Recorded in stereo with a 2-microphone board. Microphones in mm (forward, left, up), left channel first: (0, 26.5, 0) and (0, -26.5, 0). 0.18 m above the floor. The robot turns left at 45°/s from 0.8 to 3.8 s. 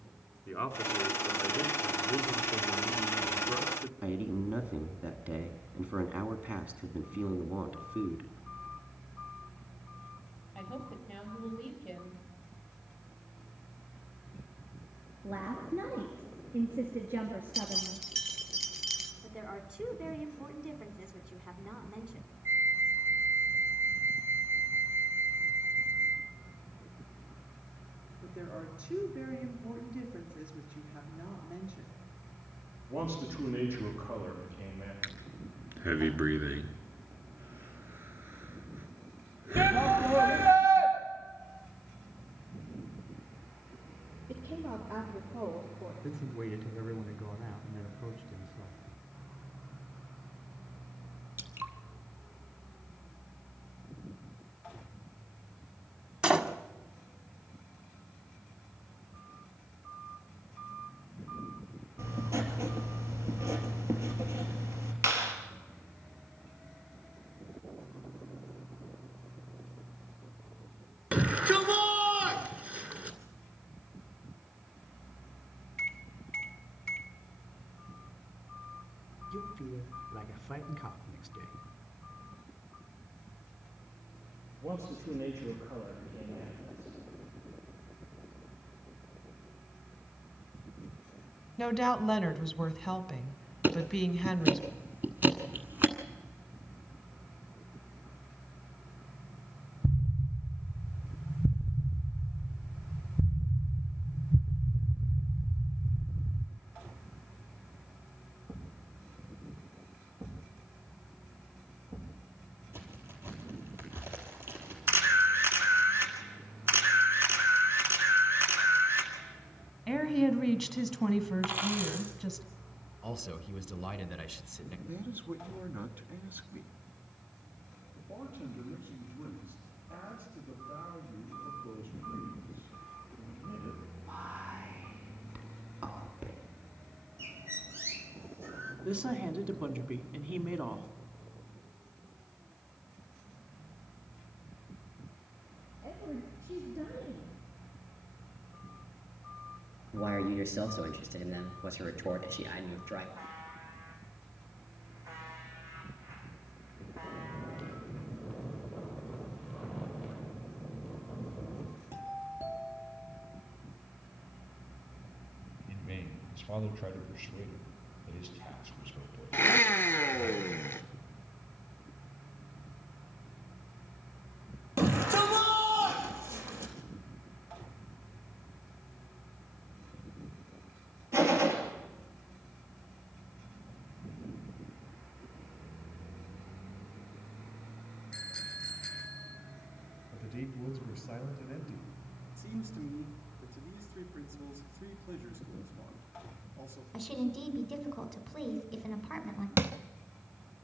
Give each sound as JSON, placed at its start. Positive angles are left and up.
{"t": 0.5, "sound": "a man speaking", "azimuth_deg": 85, "distance_m": 2.0}
{"t": 4.0, "sound": "a man speaking", "side_deg": -30, "distance_m": 1.4}
{"t": 10.6, "sound": "a woman speaking", "side_deg": 0, "distance_m": 5.0}
{"t": 15.2, "sound": "a woman speaking", "side_deg": -40, "distance_m": 2.5}
{"t": 17.5, "sound": "keys jangling", "side_deg": -5, "distance_m": 2.0}
{"t": 19.2, "sound": "a woman speaking", "side_deg": -15, "distance_m": 1.2}
{"t": 22.4, "sound": "a flute", "side_deg": -50, "distance_m": 1.8}
{"t": 28.2, "sound": "a woman speaking", "side_deg": -25, "distance_m": 2.5}
{"t": 32.9, "sound": "a man speaking", "side_deg": -40, "distance_m": 7.0}
{"t": 35.0, "sound": "breathing", "side_deg": -45, "distance_m": 1.6}
{"t": 39.6, "sound": "a shout", "side_deg": -70, "distance_m": 4.0}
{"t": 44.3, "sound": "a woman speaking", "side_deg": -50, "distance_m": 4.5}
{"t": 46.0, "sound": "a man speaking", "side_deg": -10, "distance_m": 1.1}
{"t": 51.4, "sound": "dripping", "side_deg": -45, "distance_m": 1.2}
{"t": 56.2, "sound": "a door slam", "side_deg": -20, "distance_m": 1.1}
{"t": 62.0, "sound": "writing", "side_deg": -65, "distance_m": 3.0}
{"t": 65.0, "sound": "a clap", "side_deg": -65, "distance_m": 3.5}
{"t": 71.1, "sound": "a shout", "side_deg": -25, "distance_m": 2.5}
{"t": 75.8, "sound": "a microwave", "side_deg": 15, "distance_m": 1.0}
{"t": 79.3, "sound": "a man speaking", "side_deg": 0, "distance_m": 1.3}
{"t": 84.6, "sound": "a man speaking", "side_deg": -75, "distance_m": 4.5}
{"t": 91.6, "sound": "a woman speaking", "side_deg": 5, "distance_m": 1.0}
{"t": 93.6, "sound": "ticking", "side_deg": -40, "distance_m": 1.1}
{"t": 99.8, "sound": "an explosion", "side_deg": 15, "distance_m": 0.8}
{"t": 108.5, "sound": "a thud", "side_deg": -75, "distance_m": 6.5}
{"t": 112.7, "sound": "a crack", "side_deg": -55, "distance_m": 4.0}
{"t": 114.9, "sound": "a camera shutter", "side_deg": -55, "distance_m": 1.8}
{"t": 119.9, "sound": "a woman speaking", "side_deg": 5, "distance_m": 1.4}
{"t": 121.4, "sound": "a dropped coin", "side_deg": -45, "distance_m": 2.0}
{"t": 123.0, "sound": "a man speaking", "side_deg": -5, "distance_m": 1.3}
{"t": 124.9, "sound": "a man speaking", "side_deg": -40, "distance_m": 1.3}
{"t": 128.0, "sound": "a man speaking", "side_deg": -45, "distance_m": 6.0}
{"t": 134.1, "sound": "whispering", "side_deg": -30, "distance_m": 2.0}
{"t": 137.2, "sound": "a bird", "side_deg": -55, "distance_m": 1.7}
{"t": 138.8, "sound": "a woman speaking", "side_deg": -25, "distance_m": 1.8}
{"t": 145.8, "sound": "a woman speaking", "side_deg": -65, "distance_m": 3.5}
{"t": 149.9, "sound": "a man speaking", "side_deg": -60, "distance_m": 3.0}
{"t": 153.2, "sound": "a buzzer", "side_deg": -85, "distance_m": 5.5}
{"t": 157.1, "sound": "snoring", "side_deg": -5, "distance_m": 5.5}
{"t": 161.9, "sound": "a doorbell", "side_deg": -50, "distance_m": 3.5}
{"t": 165.7, "sound": "a man speaking", "side_deg": -25, "distance_m": 3.5}
{"t": 169.3, "sound": "a blender", "side_deg": 45, "distance_m": 0.9}
{"t": 174.8, "sound": "a shout", "side_deg": -55, "distance_m": 4.5}
{"t": 181.1, "sound": "a gunshot", "side_deg": -65, "distance_m": 3.0}
{"t": 188.1, "sound": "a bicycle bell", "side_deg": 15, "distance_m": 6.5}
{"t": 190.1, "sound": "a man speaking", "side_deg": 5, "distance_m": 3.0}
{"t": 192.4, "sound": "a man speaking", "side_deg": -55, "distance_m": 3.0}
{"t": 196.9, "sound": "a woman speaking", "side_deg": 5, "distance_m": 1.4}
{"t": 199.6, "sound": "tapping", "side_deg": -50, "distance_m": 0.8}